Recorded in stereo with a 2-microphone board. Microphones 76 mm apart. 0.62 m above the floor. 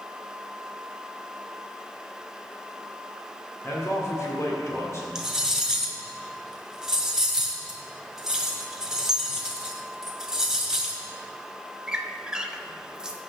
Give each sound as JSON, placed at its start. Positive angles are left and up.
{"t": 3.6, "sound": "a man speaking", "side_deg": 35, "distance_m": 1.7}
{"t": 5.2, "sound": "cutlery clinking", "side_deg": -5, "distance_m": 1.8}
{"t": 11.9, "sound": "a squeak", "side_deg": -10, "distance_m": 0.7}